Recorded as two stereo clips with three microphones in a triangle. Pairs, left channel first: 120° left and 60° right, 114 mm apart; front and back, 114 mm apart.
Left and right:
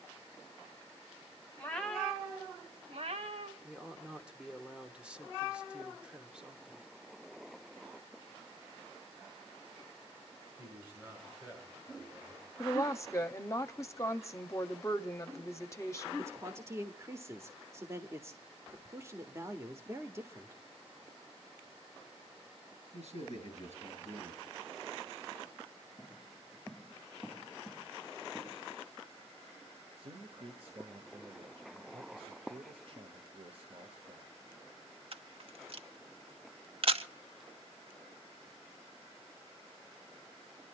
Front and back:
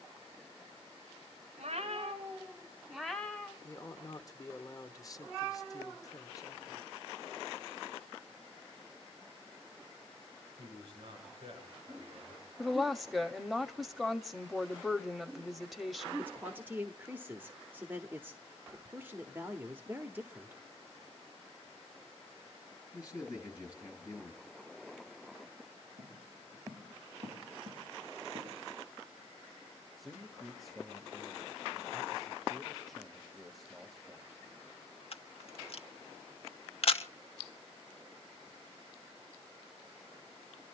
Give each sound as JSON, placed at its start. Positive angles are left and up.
{"t": 1.6, "sound": "a cat meowing", "azimuth_deg": -170, "distance_m": 1.3}
{"t": 3.6, "sound": "a man speaking", "azimuth_deg": 10, "distance_m": 1.0}
{"t": 10.6, "sound": "a man speaking", "azimuth_deg": -135, "distance_m": 7.5}
{"t": 12.6, "sound": "a woman speaking", "azimuth_deg": 90, "distance_m": 0.7}
{"t": 16.2, "sound": "a man speaking", "azimuth_deg": -115, "distance_m": 1.3}
{"t": 22.9, "sound": "a man speaking", "azimuth_deg": -60, "distance_m": 7.0}
{"t": 26.0, "sound": "footsteps", "azimuth_deg": -160, "distance_m": 9.5}
{"t": 30.0, "sound": "a man speaking", "azimuth_deg": -90, "distance_m": 1.5}
{"t": 35.1, "sound": "a camera shutter", "azimuth_deg": -30, "distance_m": 0.8}